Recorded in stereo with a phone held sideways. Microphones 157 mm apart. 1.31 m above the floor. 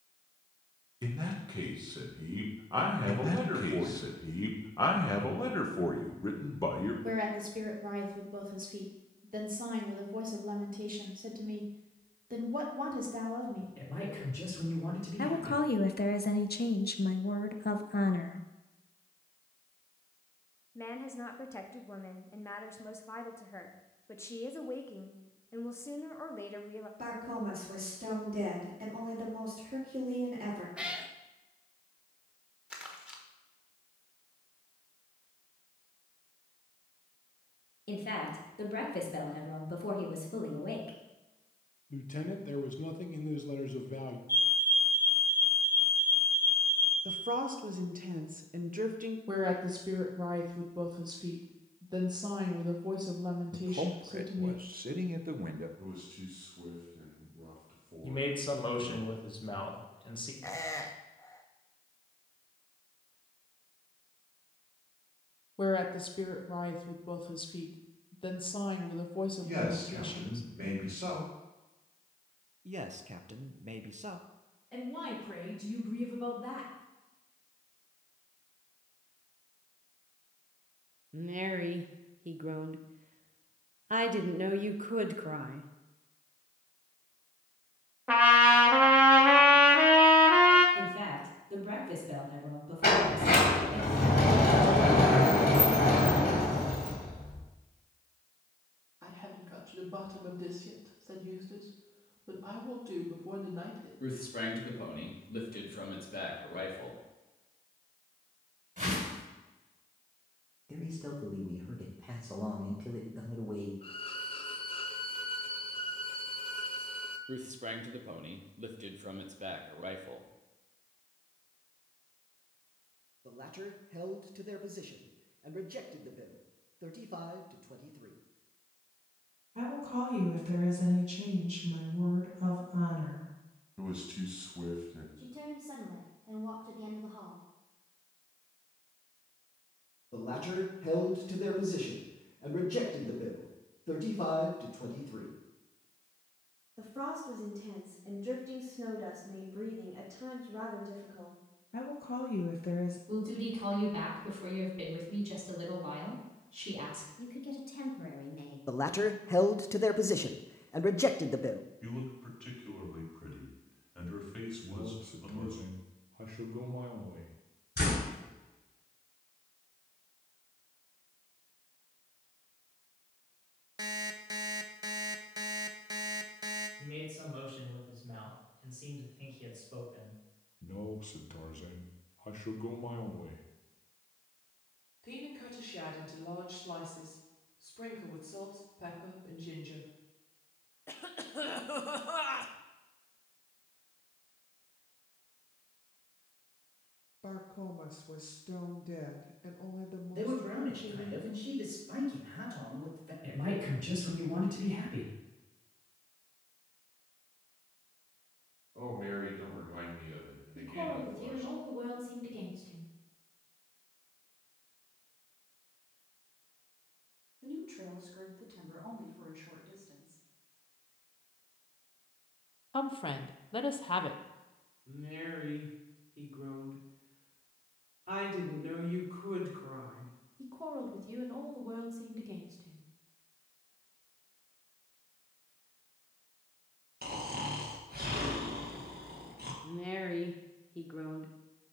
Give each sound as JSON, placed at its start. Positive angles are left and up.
{"t": 1.0, "sound": "a man speaking", "side_deg": -25, "distance_m": 1.5}
{"t": 3.1, "sound": "a man speaking", "side_deg": 20, "distance_m": 1.2}
{"t": 7.0, "sound": "a woman speaking", "side_deg": -60, "distance_m": 1.5}
{"t": 13.8, "sound": "a man speaking", "side_deg": 15, "distance_m": 3.0}
{"t": 15.2, "sound": "a woman speaking", "side_deg": 80, "distance_m": 0.6}
{"t": 20.8, "sound": "a woman speaking", "side_deg": 15, "distance_m": 0.8}
{"t": 27.0, "sound": "a woman speaking", "side_deg": -65, "distance_m": 2.0}
{"t": 30.8, "sound": "a cat meowing", "side_deg": -5, "distance_m": 0.6}
{"t": 32.7, "sound": "crumpling", "side_deg": -5, "distance_m": 1.1}
{"t": 37.9, "sound": "a woman speaking", "side_deg": 80, "distance_m": 1.5}
{"t": 41.9, "sound": "a man speaking", "side_deg": 55, "distance_m": 0.9}
{"t": 44.3, "sound": "a fire alarm", "side_deg": -15, "distance_m": 2.5}
{"t": 47.0, "sound": "a woman speaking", "side_deg": -60, "distance_m": 0.8}
{"t": 49.3, "sound": "a woman speaking", "side_deg": -25, "distance_m": 0.8}
{"t": 53.5, "sound": "a man speaking", "side_deg": -65, "distance_m": 0.7}
{"t": 55.8, "sound": "a man speaking", "side_deg": -65, "distance_m": 1.6}
{"t": 58.0, "sound": "a man speaking", "side_deg": 30, "distance_m": 1.3}
{"t": 60.4, "sound": "a squeak", "side_deg": 20, "distance_m": 0.6}
{"t": 65.6, "sound": "a woman speaking", "side_deg": 30, "distance_m": 0.8}
{"t": 69.4, "sound": "a man speaking", "side_deg": -85, "distance_m": 4.0}
{"t": 72.7, "sound": "a man speaking", "side_deg": -50, "distance_m": 0.6}
{"t": 74.7, "sound": "a woman speaking", "side_deg": 5, "distance_m": 2.0}
{"t": 81.1, "sound": "a woman speaking", "side_deg": -55, "distance_m": 0.6}
{"t": 88.1, "sound": "a trumpet", "side_deg": -10, "distance_m": 0.9}
{"t": 90.8, "sound": "a woman speaking", "side_deg": -50, "distance_m": 3.0}
{"t": 92.8, "sound": "a sliding door", "side_deg": 75, "distance_m": 2.5}
{"t": 99.0, "sound": "a woman speaking", "side_deg": -20, "distance_m": 2.0}
{"t": 104.0, "sound": "a man speaking", "side_deg": 70, "distance_m": 1.9}
{"t": 108.8, "sound": "a whoosh", "side_deg": -55, "distance_m": 3.0}
{"t": 110.7, "sound": "a man speaking", "side_deg": -5, "distance_m": 1.2}
{"t": 113.8, "sound": "a violin", "side_deg": 35, "distance_m": 0.6}
{"t": 117.3, "sound": "a man speaking", "side_deg": -50, "distance_m": 0.8}
{"t": 123.2, "sound": "a man speaking", "side_deg": -65, "distance_m": 1.1}
{"t": 129.6, "sound": "a woman speaking", "side_deg": -55, "distance_m": 4.0}
{"t": 133.8, "sound": "a man speaking", "side_deg": -5, "distance_m": 1.3}
{"t": 135.2, "sound": "a woman speaking", "side_deg": -25, "distance_m": 1.5}
{"t": 140.1, "sound": "a man speaking", "side_deg": 45, "distance_m": 1.9}
{"t": 146.8, "sound": "a woman speaking", "side_deg": -20, "distance_m": 2.0}
{"t": 151.7, "sound": "a woman speaking", "side_deg": 75, "distance_m": 0.7}
{"t": 153.1, "sound": "a woman speaking", "side_deg": -50, "distance_m": 3.0}
{"t": 157.2, "sound": "a woman speaking", "side_deg": 70, "distance_m": 1.3}
{"t": 158.7, "sound": "a man speaking", "side_deg": 15, "distance_m": 0.5}
{"t": 161.8, "sound": "a man speaking", "side_deg": 5, "distance_m": 2.5}
{"t": 164.6, "sound": "a man speaking", "side_deg": -75, "distance_m": 0.9}
{"t": 167.8, "sound": "a door slam", "side_deg": 85, "distance_m": 3.0}
{"t": 173.8, "sound": "an alarm clock", "side_deg": -25, "distance_m": 0.5}
{"t": 176.8, "sound": "a man speaking", "side_deg": -55, "distance_m": 3.0}
{"t": 180.6, "sound": "a man speaking", "side_deg": 50, "distance_m": 1.0}
{"t": 185.0, "sound": "a woman speaking", "side_deg": 75, "distance_m": 2.5}
{"t": 190.9, "sound": "a cough", "side_deg": 15, "distance_m": 0.8}
{"t": 197.2, "sound": "a woman speaking", "side_deg": 60, "distance_m": 0.7}
{"t": 200.1, "sound": "a man speaking", "side_deg": -75, "distance_m": 3.5}
{"t": 203.2, "sound": "a man speaking", "side_deg": -55, "distance_m": 3.0}
{"t": 208.8, "sound": "a man speaking", "side_deg": -85, "distance_m": 3.5}
{"t": 210.6, "sound": "a woman speaking", "side_deg": -65, "distance_m": 3.5}
{"t": 217.4, "sound": "a woman speaking", "side_deg": -80, "distance_m": 2.5}
{"t": 222.7, "sound": "a woman speaking", "side_deg": 35, "distance_m": 0.6}
{"t": 224.9, "sound": "a woman speaking", "side_deg": -65, "distance_m": 3.0}
{"t": 230.4, "sound": "a woman speaking", "side_deg": -20, "distance_m": 1.5}
{"t": 237.0, "sound": "snoring", "side_deg": -75, "distance_m": 1.2}
{"t": 239.6, "sound": "a woman speaking", "side_deg": 5, "distance_m": 0.9}